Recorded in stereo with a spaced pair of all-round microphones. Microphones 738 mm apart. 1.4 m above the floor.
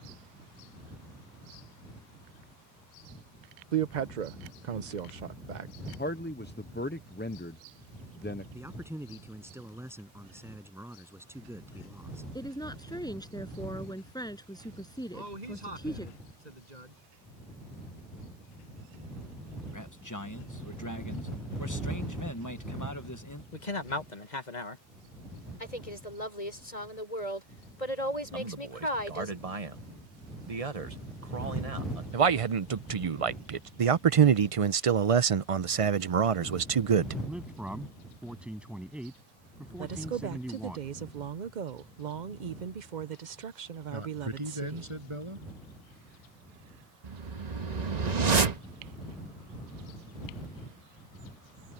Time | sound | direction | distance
3.7 | a man speaking | 75° right (ahead or behind) | ?
6.0 | a man speaking | 15° left (ahead or behind) | ?
8.5 | a man speaking | 5° right (ahead or behind) | ?
12.3 | a woman speaking | 5° left (ahead or behind) | ?
15.1 | a man speaking | 65° right (ahead or behind) | ?
19.7 | a man speaking | 25° left (ahead or behind) | ?
23.5 | a man speaking | 70° left (ahead or behind) | ?
25.6 | a woman speaking | 60° left (ahead or behind) | ?
28.3 | a man speaking | 50° right (ahead or behind) | ?
32.1 | a man speaking | 50° right (ahead or behind) | ?
33.8 | a man speaking | 50° right (ahead or behind) | ?
37.3 | a man speaking | centre (ahead or behind) | ?
39.8 | a woman speaking | 75° right (ahead or behind) | ?
43.9 | a man speaking | 40° right (ahead or behind) | ?
47.0 | a whoosh | 65° right (ahead or behind) | ?